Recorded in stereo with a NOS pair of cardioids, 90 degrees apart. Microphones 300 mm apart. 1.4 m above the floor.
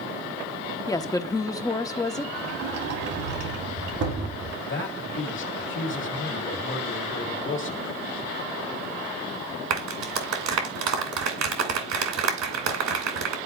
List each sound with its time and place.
0.9 s a woman speaking: 10° left, 1.0 m
2.4 s a sliding door: 65° right, 2.5 m
4.7 s a man speaking: 40° left, 2.0 m
9.7 s a clap: 65° right, 2.5 m